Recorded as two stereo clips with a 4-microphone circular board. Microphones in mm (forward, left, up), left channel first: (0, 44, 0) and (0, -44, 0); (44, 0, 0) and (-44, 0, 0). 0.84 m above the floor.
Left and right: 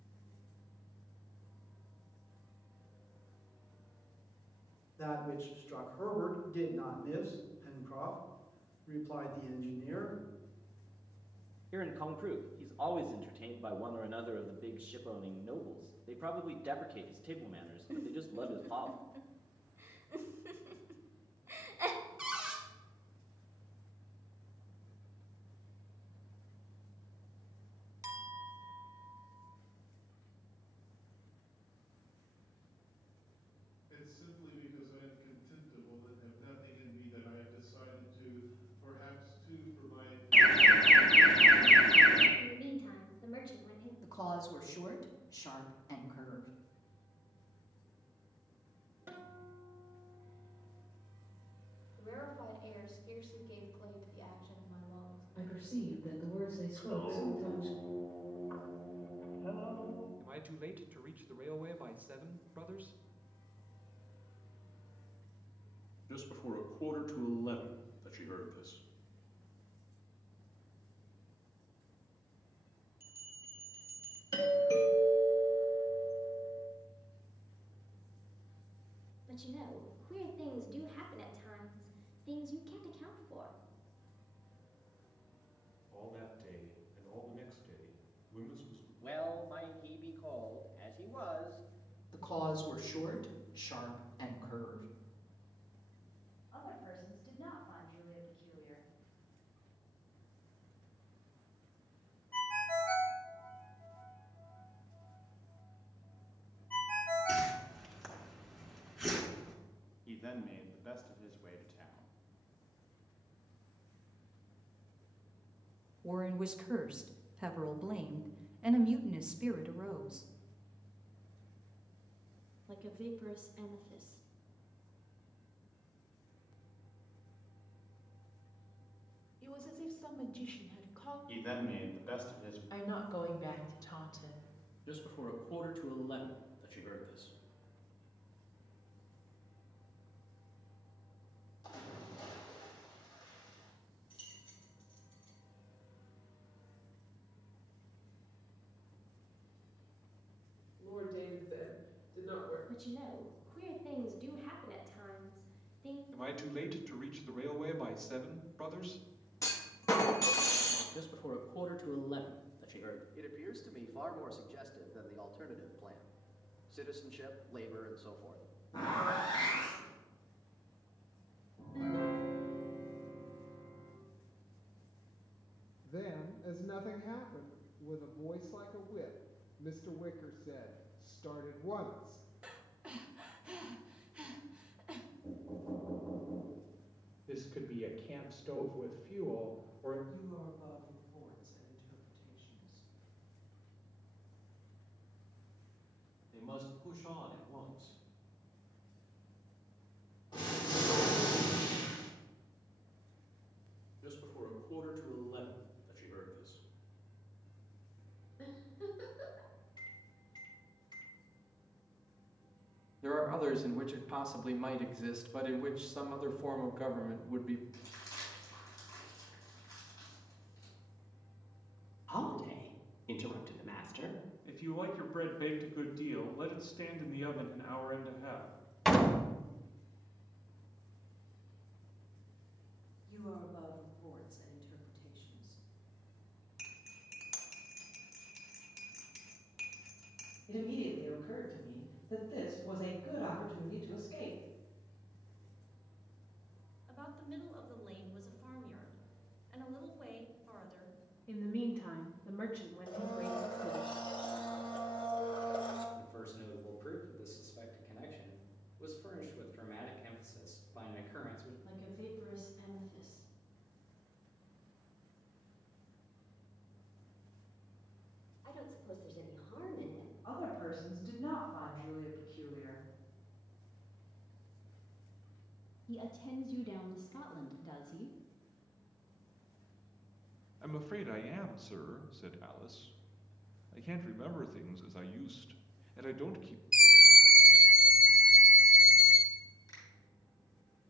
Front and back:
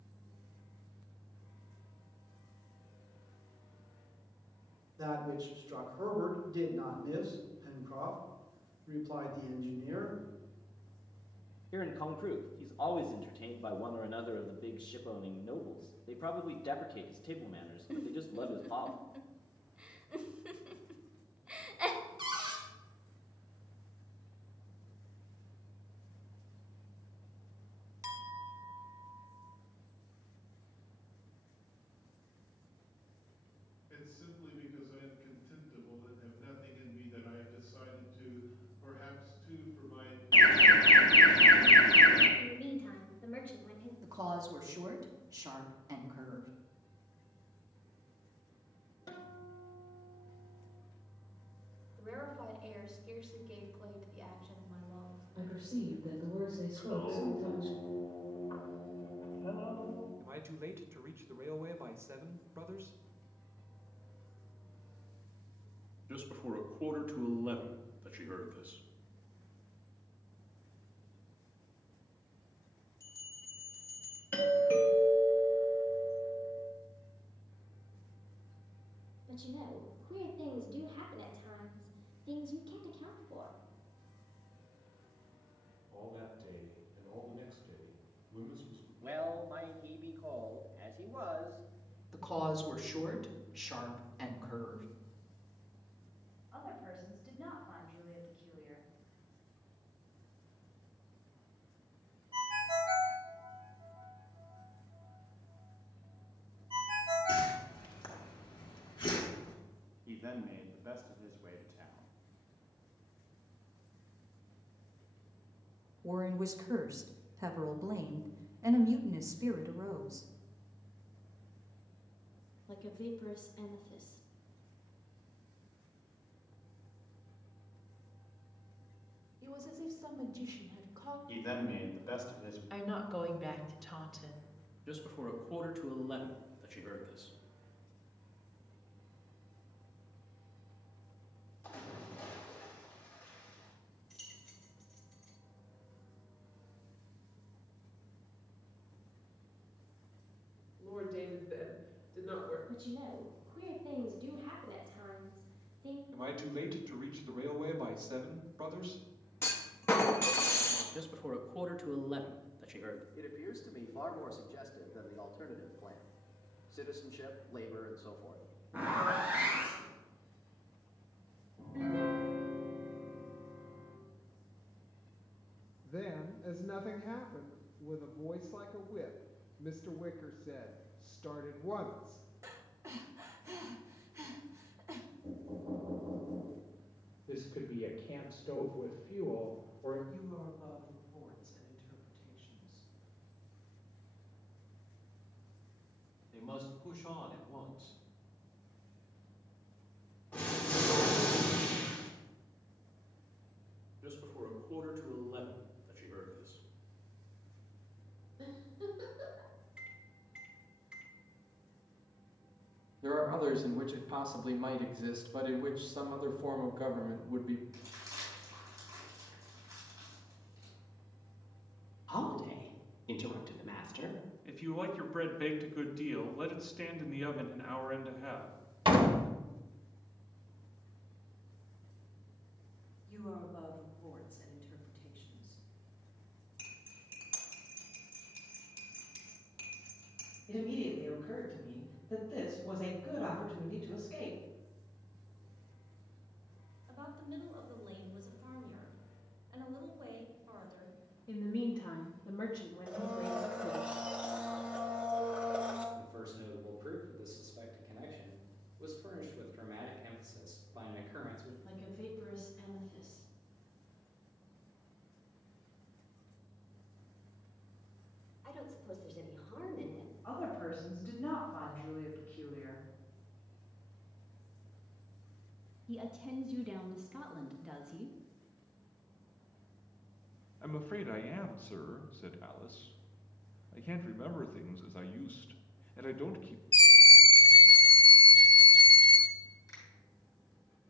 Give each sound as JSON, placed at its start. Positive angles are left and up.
{"t": 5.0, "sound": "a man speaking", "azimuth_deg": 145, "distance_m": 2.5}
{"t": 11.7, "sound": "a man speaking", "azimuth_deg": -20, "distance_m": 0.6}
{"t": 17.9, "sound": "a giggle", "azimuth_deg": -115, "distance_m": 0.7}
{"t": 22.2, "sound": "a cupboard door", "azimuth_deg": -170, "distance_m": 1.4}
{"t": 28.0, "sound": "a clink", "azimuth_deg": -135, "distance_m": 0.7}
{"t": 33.9, "sound": "a man speaking", "azimuth_deg": 60, "distance_m": 4.0}
{"t": 40.3, "sound": "an alarm", "azimuth_deg": 10, "distance_m": 1.0}
{"t": 42.4, "sound": "a woman speaking", "azimuth_deg": 70, "distance_m": 3.0}
{"t": 44.0, "sound": "a woman speaking", "azimuth_deg": 135, "distance_m": 1.3}
{"t": 49.1, "sound": "a guitar", "azimuth_deg": -30, "distance_m": 1.9}
{"t": 52.0, "sound": "a woman speaking", "azimuth_deg": 100, "distance_m": 2.0}
{"t": 55.4, "sound": "a woman speaking", "azimuth_deg": 150, "distance_m": 3.0}
{"t": 56.8, "sound": "singing", "azimuth_deg": 25, "distance_m": 1.4}
{"t": 60.2, "sound": "a man speaking", "azimuth_deg": -145, "distance_m": 0.6}
{"t": 66.1, "sound": "a man speaking", "azimuth_deg": 115, "distance_m": 1.1}
{"t": 73.0, "sound": "a bell", "azimuth_deg": -40, "distance_m": 1.0}
{"t": 74.3, "sound": "a doorbell", "azimuth_deg": 60, "distance_m": 2.5}
{"t": 79.3, "sound": "a woman speaking", "azimuth_deg": 180, "distance_m": 2.0}
{"t": 85.9, "sound": "a man speaking", "azimuth_deg": 170, "distance_m": 3.5}
{"t": 89.0, "sound": "a man speaking", "azimuth_deg": 140, "distance_m": 1.0}
{"t": 92.1, "sound": "a woman speaking", "azimuth_deg": 90, "distance_m": 1.7}
{"t": 96.5, "sound": "a woman speaking", "azimuth_deg": 100, "distance_m": 4.0}
{"t": 102.3, "sound": "a ringtone", "azimuth_deg": 160, "distance_m": 1.0}
{"t": 107.3, "sound": "a whoosh", "azimuth_deg": 0, "distance_m": 1.7}
{"t": 110.1, "sound": "a man speaking", "azimuth_deg": 165, "distance_m": 0.6}
{"t": 116.0, "sound": "a woman speaking", "azimuth_deg": -160, "distance_m": 0.7}
{"t": 122.7, "sound": "a woman speaking", "azimuth_deg": -20, "distance_m": 1.0}
{"t": 129.4, "sound": "a woman speaking", "azimuth_deg": 165, "distance_m": 1.3}
{"t": 131.3, "sound": "a man speaking", "azimuth_deg": 25, "distance_m": 1.6}
{"t": 132.7, "sound": "a woman speaking", "azimuth_deg": 90, "distance_m": 1.3}
{"t": 134.9, "sound": "a man speaking", "azimuth_deg": 90, "distance_m": 1.1}
{"t": 141.6, "sound": "a splash", "azimuth_deg": 65, "distance_m": 2.5}
{"t": 144.1, "sound": "keys jangling", "azimuth_deg": 85, "distance_m": 1.8}
{"t": 150.8, "sound": "a woman speaking", "azimuth_deg": 80, "distance_m": 2.5}
{"t": 152.7, "sound": "a woman speaking", "azimuth_deg": 180, "distance_m": 1.3}
{"t": 156.1, "sound": "a man speaking", "azimuth_deg": 175, "distance_m": 1.4}
{"t": 159.4, "sound": "a clunk", "azimuth_deg": 50, "distance_m": 0.9}
{"t": 160.9, "sound": "a man speaking", "azimuth_deg": 95, "distance_m": 0.8}
{"t": 163.1, "sound": "a man speaking", "azimuth_deg": 10, "distance_m": 1.1}
{"t": 168.7, "sound": "a zipper", "azimuth_deg": 110, "distance_m": 2.5}
{"t": 171.6, "sound": "a piano", "azimuth_deg": 110, "distance_m": 2.5}
{"t": 175.8, "sound": "a woman speaking", "azimuth_deg": 75, "distance_m": 0.5}
{"t": 182.4, "sound": "breathing", "azimuth_deg": -160, "distance_m": 0.7}
{"t": 185.2, "sound": "knocking", "azimuth_deg": 160, "distance_m": 4.0}
{"t": 187.3, "sound": "a woman speaking", "azimuth_deg": 5, "distance_m": 1.8}
{"t": 190.1, "sound": "a woman speaking", "azimuth_deg": 75, "distance_m": 4.0}
{"t": 196.3, "sound": "a man speaking", "azimuth_deg": 70, "distance_m": 4.0}
{"t": 200.3, "sound": "an explosion", "azimuth_deg": 70, "distance_m": 2.0}
{"t": 204.0, "sound": "a man speaking", "azimuth_deg": 125, "distance_m": 2.5}
{"t": 208.4, "sound": "a giggle", "azimuth_deg": 160, "distance_m": 3.0}
{"t": 209.8, "sound": "a microwave", "azimuth_deg": 105, "distance_m": 1.2}
{"t": 213.0, "sound": "a man speaking", "azimuth_deg": -170, "distance_m": 1.1}
{"t": 217.7, "sound": "crumpling", "azimuth_deg": 130, "distance_m": 4.0}
{"t": 222.1, "sound": "a woman speaking", "azimuth_deg": 30, "distance_m": 1.4}
{"t": 224.4, "sound": "a man speaking", "azimuth_deg": 85, "distance_m": 1.2}
{"t": 228.8, "sound": "a door slam", "azimuth_deg": 180, "distance_m": 1.0}
{"t": 233.1, "sound": "a woman speaking", "azimuth_deg": 65, "distance_m": 1.8}
{"t": 236.6, "sound": "cutlery clinking", "azimuth_deg": -175, "distance_m": 1.4}
{"t": 240.5, "sound": "a man speaking", "azimuth_deg": 75, "distance_m": 4.0}
{"t": 246.9, "sound": "a woman speaking", "azimuth_deg": 180, "distance_m": 1.7}
{"t": 251.3, "sound": "a woman speaking", "azimuth_deg": 30, "distance_m": 1.0}
{"t": 252.9, "sound": "a blender", "azimuth_deg": 105, "distance_m": 1.1}
{"t": 255.9, "sound": "a man speaking", "azimuth_deg": 145, "distance_m": 1.8}
{"t": 261.6, "sound": "a woman speaking", "azimuth_deg": 75, "distance_m": 4.0}
{"t": 268.4, "sound": "a woman speaking", "azimuth_deg": 85, "distance_m": 3.0}
{"t": 270.2, "sound": "a woman speaking", "azimuth_deg": 65, "distance_m": 3.0}
{"t": 275.9, "sound": "a woman speaking", "azimuth_deg": 100, "distance_m": 0.8}
{"t": 280.6, "sound": "a man speaking", "azimuth_deg": 0, "distance_m": 0.6}
{"t": 286.7, "sound": "a scream", "azimuth_deg": -10, "distance_m": 1.9}
{"t": 289.7, "sound": "a finger snap", "azimuth_deg": 50, "distance_m": 4.0}